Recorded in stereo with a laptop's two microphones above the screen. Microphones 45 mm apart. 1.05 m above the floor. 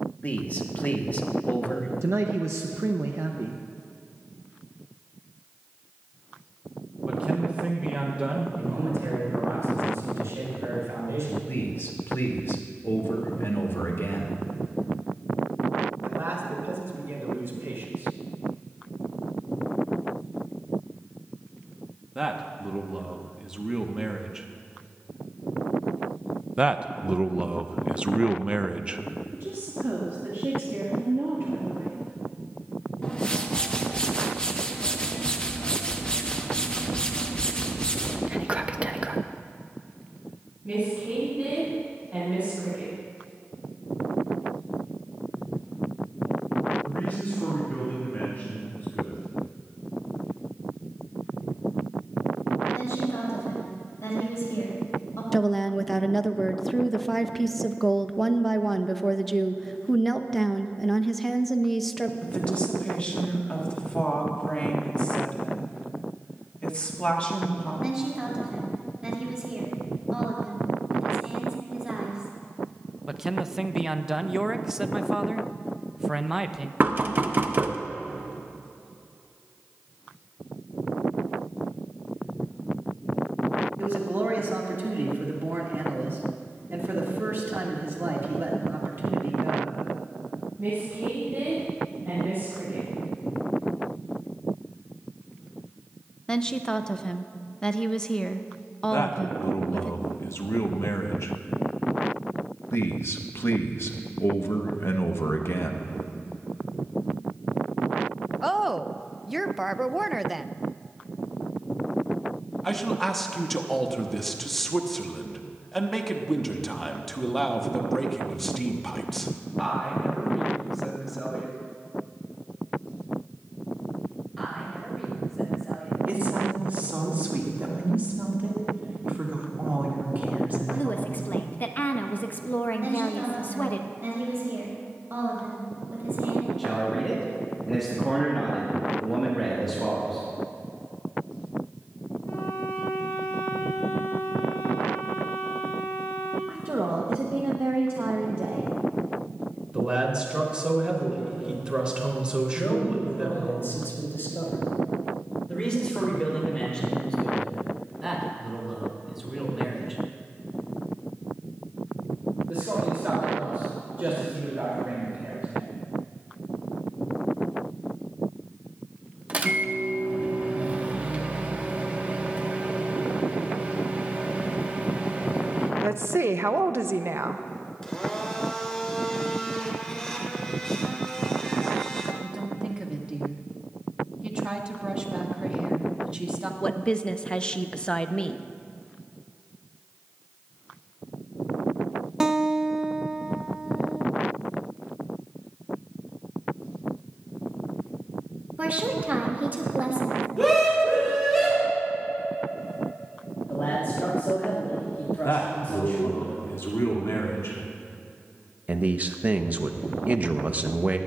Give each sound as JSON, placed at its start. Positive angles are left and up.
{"t": 0.2, "sound": "a man speaking", "side_deg": 40, "distance_m": 1.1}
{"t": 2.0, "sound": "a man speaking", "side_deg": -70, "distance_m": 0.7}
{"t": 7.1, "sound": "a man speaking", "side_deg": -25, "distance_m": 0.8}
{"t": 8.6, "sound": "a man speaking", "side_deg": -90, "distance_m": 5.5}
{"t": 11.5, "sound": "a man speaking", "side_deg": 60, "distance_m": 2.5}
{"t": 16.0, "sound": "a man speaking", "side_deg": -60, "distance_m": 3.5}
{"t": 22.1, "sound": "a man speaking", "side_deg": -15, "distance_m": 1.1}
{"t": 26.6, "sound": "a man speaking", "side_deg": -20, "distance_m": 0.7}
{"t": 29.3, "sound": "a woman speaking", "side_deg": -70, "distance_m": 2.0}
{"t": 33.0, "sound": "a whoosh", "side_deg": 25, "distance_m": 0.8}
{"t": 38.3, "sound": "whispering", "side_deg": -30, "distance_m": 1.2}
{"t": 40.6, "sound": "a woman speaking", "side_deg": -30, "distance_m": 5.5}
{"t": 46.8, "sound": "a man speaking", "side_deg": 45, "distance_m": 2.5}
{"t": 52.7, "sound": "a woman speaking", "side_deg": 85, "distance_m": 5.0}
{"t": 55.3, "sound": "a woman speaking", "side_deg": 5, "distance_m": 0.9}
{"t": 62.2, "sound": "a woman speaking", "side_deg": 30, "distance_m": 1.6}
{"t": 67.8, "sound": "a woman speaking", "side_deg": -15, "distance_m": 2.5}
{"t": 73.1, "sound": "a man speaking", "side_deg": -10, "distance_m": 0.8}
{"t": 76.8, "sound": "knocking", "side_deg": -40, "distance_m": 0.6}
{"t": 83.8, "sound": "a man speaking", "side_deg": -55, "distance_m": 2.0}
{"t": 90.6, "sound": "a woman speaking", "side_deg": -50, "distance_m": 6.0}
{"t": 96.3, "sound": "a woman speaking", "side_deg": 20, "distance_m": 0.6}
{"t": 98.9, "sound": "a man speaking", "side_deg": 80, "distance_m": 1.2}
{"t": 102.7, "sound": "a man speaking", "side_deg": 65, "distance_m": 1.2}
{"t": 108.4, "sound": "a woman speaking", "side_deg": -5, "distance_m": 0.5}
{"t": 112.6, "sound": "a man speaking", "side_deg": 10, "distance_m": 1.0}
{"t": 119.6, "sound": "a woman speaking", "side_deg": 0, "distance_m": 2.5}
{"t": 124.4, "sound": "a woman speaking", "side_deg": 5, "distance_m": 5.0}
{"t": 126.1, "sound": "a woman speaking", "side_deg": -40, "distance_m": 2.0}
{"t": 130.8, "sound": "a woman speaking", "side_deg": 40, "distance_m": 1.2}
{"t": 132.8, "sound": "a woman speaking", "side_deg": -55, "distance_m": 5.5}
{"t": 136.6, "sound": "a man speaking", "side_deg": 5, "distance_m": 1.6}
{"t": 142.3, "sound": "a violin", "side_deg": 75, "distance_m": 3.0}
{"t": 146.5, "sound": "a woman speaking", "side_deg": -55, "distance_m": 1.0}
{"t": 149.7, "sound": "a man speaking", "side_deg": -25, "distance_m": 3.5}
{"t": 152.6, "sound": "a man speaking", "side_deg": 55, "distance_m": 4.0}
{"t": 155.5, "sound": "a man speaking", "side_deg": 20, "distance_m": 3.5}
{"t": 158.0, "sound": "a man speaking", "side_deg": -10, "distance_m": 5.5}
{"t": 162.5, "sound": "a man speaking", "side_deg": -45, "distance_m": 3.0}
{"t": 169.3, "sound": "a microwave", "side_deg": -35, "distance_m": 1.4}
{"t": 175.8, "sound": "a woman speaking", "side_deg": -65, "distance_m": 0.7}
{"t": 177.8, "sound": "a blender", "side_deg": 15, "distance_m": 1.4}
{"t": 182.2, "sound": "a woman speaking", "side_deg": -20, "distance_m": 1.9}
{"t": 186.6, "sound": "a woman speaking", "side_deg": 20, "distance_m": 0.8}
{"t": 192.2, "sound": "a guitar", "side_deg": -15, "distance_m": 0.5}
{"t": 198.6, "sound": "a woman speaking", "side_deg": -35, "distance_m": 2.5}
{"t": 200.4, "sound": "a scream", "side_deg": 5, "distance_m": 5.5}
{"t": 203.5, "sound": "a man speaking", "side_deg": 60, "distance_m": 2.0}
{"t": 205.2, "sound": "a man speaking", "side_deg": 75, "distance_m": 2.5}
{"t": 208.7, "sound": "a man speaking", "side_deg": -35, "distance_m": 0.9}